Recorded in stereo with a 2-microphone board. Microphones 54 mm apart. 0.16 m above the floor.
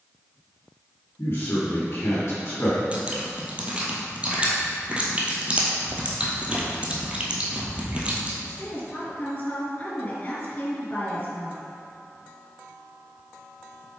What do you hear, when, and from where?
1.2 s a man speaking: 45° left (ahead or behind), 1.5 m
2.9 s dripping: 20° right (ahead or behind), 1.1 m
8.4 s a woman speaking: 30° left (ahead or behind), 1.9 m